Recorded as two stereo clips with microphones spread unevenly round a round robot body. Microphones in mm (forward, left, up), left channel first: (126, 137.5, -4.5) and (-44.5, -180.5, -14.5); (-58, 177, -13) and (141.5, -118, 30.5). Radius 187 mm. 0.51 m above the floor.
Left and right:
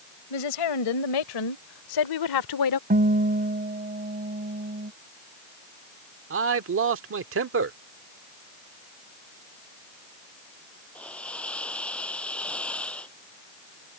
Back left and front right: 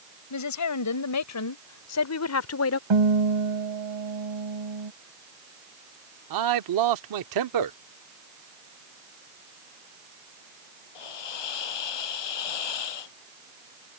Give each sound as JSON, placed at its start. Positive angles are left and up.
{"t": 0.3, "sound": "a woman speaking", "azimuth_deg": 90}
{"t": 2.9, "sound": "a guitar", "azimuth_deg": -50}
{"t": 6.3, "sound": "a man speaking", "azimuth_deg": -75}
{"t": 10.9, "sound": "a hiss", "azimuth_deg": 150}